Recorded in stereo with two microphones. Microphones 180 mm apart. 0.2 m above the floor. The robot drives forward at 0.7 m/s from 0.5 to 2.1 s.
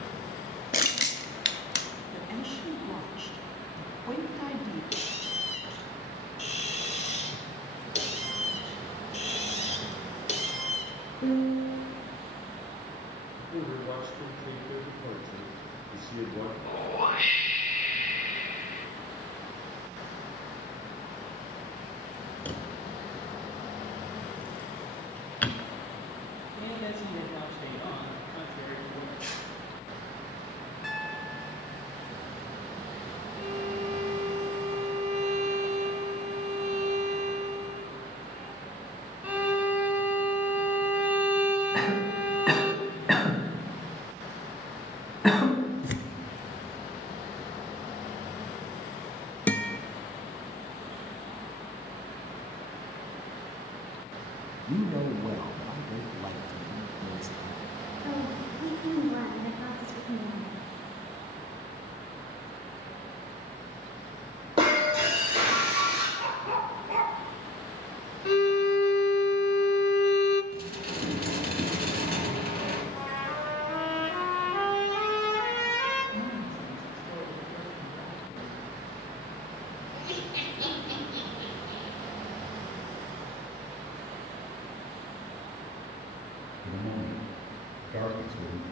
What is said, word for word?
But as she watched, a quaint idea. Hoover watched him take their departure as he had watched. And as he had watched a yawn, contrary to what You know well that I don't like to leave things hanging. Oh, leave me alone. My thoughts are taking me away. Nonsense. The story of the first and last bird. In a moment, darkness would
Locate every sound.
0.7 s crushing: 50° left (ahead or behind), 0.8 m; by 1.9 s 55° left (ahead or behind), 0.7 m
2.1 s a woman speaking: centre (ahead or behind), 1.8 m
4.9 s a squeak: 35° left (ahead or behind), 1.4 m
11.2 s a piano: 40° left (ahead or behind), 2 m
13.4 s a man speaking: 25° right (ahead or behind), 2.5 m
16.6 s a whoosh: 40° left (ahead or behind), 0.8 m
22.4 s a drawer: 10° left (ahead or behind), 0.9 m
26.6 s a man speaking: 15° left (ahead or behind), 1.2 m
29.2 s tearing paper: 5° left (ahead or behind), 4.5 m
30.8 s a piano: centre (ahead or behind), 0.6 m
33.4 s a violin: 40° right (ahead or behind), 0.5 m
39.2 s a violin: 10° right (ahead or behind), 1.0 m
41.7 s a cough: centre (ahead or behind), 1.5 m
45.8 s tearing paper: 70° left (ahead or behind), 0.8 m
49.5 s a guitar: 10° left (ahead or behind), 0.7 m
54.7 s a man speaking: 15° right (ahead or behind), 1.1 m
58.0 s a woman speaking: 15° right (ahead or behind), 3 m
64.6 s breaking glass: 25° right (ahead or behind), 5.5 m
66.2 s a dog barking: 40° right (ahead or behind), 1.2 m
68.2 s a violin: 60° left (ahead or behind), 0.5 m
70.5 s dishes clattering: 55° right (ahead or behind), 1.5 m
72.9 s a trumpet: 10° left (ahead or behind), 5.5 m
76.1 s a woman speaking: 5° left (ahead or behind), 5.5 m
79.9 s laughter: 20° right (ahead or behind), 4.5 m
86.6 s a man speaking: 60° right (ahead or behind), 3 m